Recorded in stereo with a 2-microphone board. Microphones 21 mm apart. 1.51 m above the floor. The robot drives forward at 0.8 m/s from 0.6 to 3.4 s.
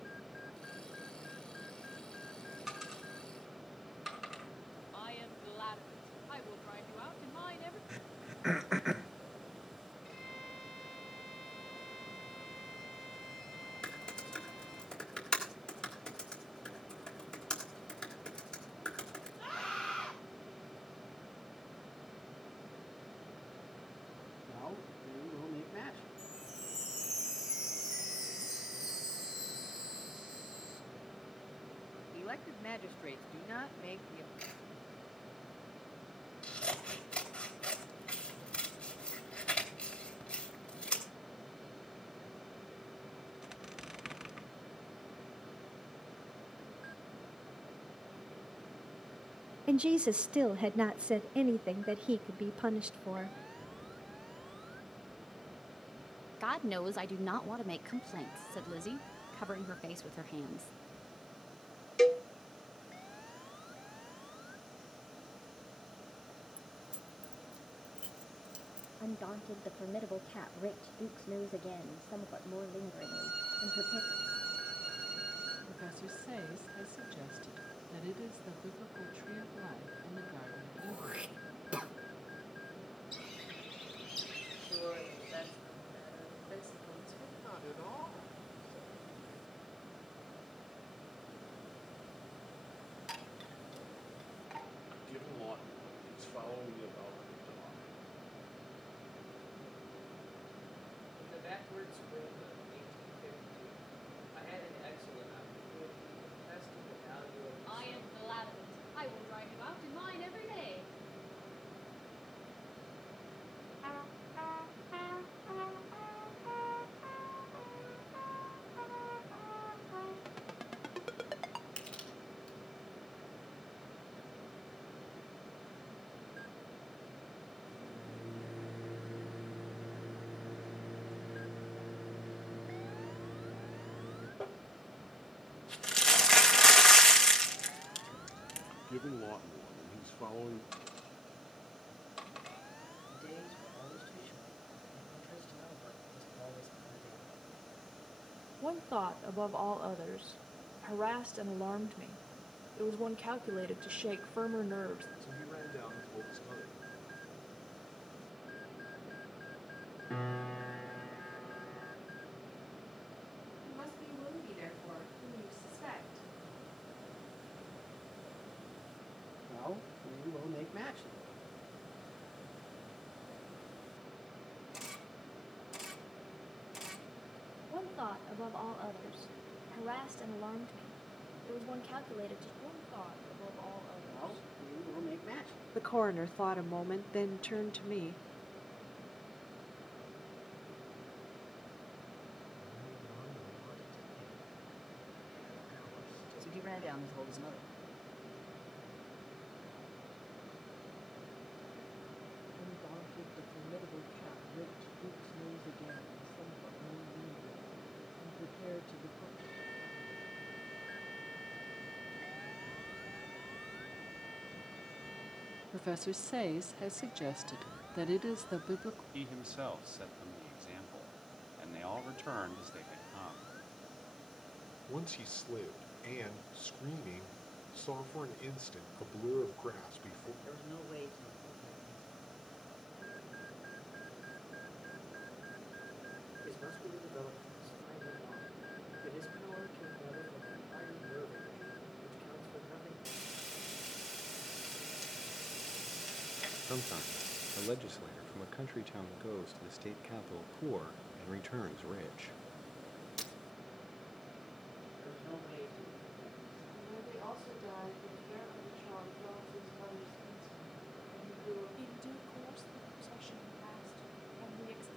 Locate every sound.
2.7 s a dropped coin: 5° right (ahead or behind), 4.5 m
4.9 s a woman speaking: 75° left (ahead or behind), 0.7 m
7.9 s throat clearing: 20° right (ahead or behind), 1.0 m
10.0 s a violin: 5° right (ahead or behind), 5.5 m
13.8 s typing on a keyboard: 35° left (ahead or behind), 4 m
19.4 s a scream: centre (ahead or behind), 5 m
24.5 s a man speaking: 65° left (ahead or behind), 3 m
26.2 s a chime: 25° right (ahead or behind), 2.5 m
32.1 s a man speaking: 75° left (ahead or behind), 0.6 m
34.4 s a camera shutter: 50° left (ahead or behind), 7 m
36.4 s scissors: 55° left (ahead or behind), 2.5 m
43.4 s a squeak: 25° right (ahead or behind), 0.9 m
49.7 s a woman speaking: 60° right (ahead or behind), 0.5 m
56.4 s a woman speaking: 20° left (ahead or behind), 0.7 m
62.0 s a cowbell: 15° left (ahead or behind), 0.5 m
66.6 s keys jangling: 50° right (ahead or behind), 0.5 m
69.0 s a woman speaking: 80° left, 0.6 m
73.0 s a violin: 10° right (ahead or behind), 4 m
75.7 s a woman speaking: 80° right, 1.4 m
80.8 s throat clearing: 65° right (ahead or behind), 1.3 m
83.1 s a bird: 5° right (ahead or behind), 4.5 m
84.6 s a woman speaking: 25° left (ahead or behind), 5.5 m
87.4 s a man speaking: 75° left (ahead or behind), 1.2 m
93.1 s a chime: 20° right (ahead or behind), 2.5 m
94.9 s a man speaking: 25° left (ahead or behind), 7.5 m
101.2 s a man speaking: 15° right (ahead or behind), 10 m
107.7 s a woman speaking: 35° left (ahead or behind), 2.5 m
113.8 s a trumpet: 20° right (ahead or behind), 2.5 m
120.2 s a ringtone: 10° right (ahead or behind), 0.6 m
121.8 s crushing: 45° left (ahead or behind), 4 m
127.7 s a microwave: 10° right (ahead or behind), 0.6 m
134.4 s crumpling: 20° left (ahead or behind), 2.5 m
138.7 s a man speaking: 85° left, 0.6 m
140.7 s a dropped coin: 20° right (ahead or behind), 2.5 m
143.1 s a man speaking: 55° left (ahead or behind), 3.5 m
148.6 s a woman speaking: 75° right (ahead or behind), 1.1 m
155.2 s a man speaking: 40° left (ahead or behind), 3.5 m
160.1 s a piano: 40° left (ahead or behind), 3 m
163.7 s a woman speaking: 35° right (ahead or behind), 10 m
169.5 s a man speaking: centre (ahead or behind), 1.9 m
174.7 s a camera shutter: 15° right (ahead or behind), 1.9 m
177.7 s a woman speaking: 50° right (ahead or behind), 1.9 m
182.6 s a woman speaking: 30° right (ahead or behind), 3.5 m
184.1 s a man speaking: 35° left (ahead or behind), 3 m
185.8 s a woman speaking: 65° left (ahead or behind), 0.7 m
192.6 s a man speaking: 60° left (ahead or behind), 7 m
196.4 s a man speaking: 40° right (ahead or behind), 1.6 m
202.6 s a woman speaking: 55° left (ahead or behind), 0.9 m
209.4 s a violin: 5° right (ahead or behind), 9 m
215.7 s a woman speaking: 30° right (ahead or behind), 0.7 m
219.1 s a man speaking: 60° right (ahead or behind), 1.0 m
224.9 s a man speaking: 60° left (ahead or behind), 1.4 m
230.4 s a man speaking: 65° left (ahead or behind), 4 m
236.4 s a man speaking: 20° right (ahead or behind), 5 m
243.1 s frying: 5° right (ahead or behind), 4 m
246.7 s a man speaking: 5° right (ahead or behind), 0.7 m
253.2 s breaking glass: 10° left (ahead or behind), 1.9 m
255.0 s a man speaking: 5° left (ahead or behind), 9.5 m
256.7 s a woman speaking: 35° right (ahead or behind), 5 m
261.8 s a woman speaking: 10° left (ahead or behind), 3.5 m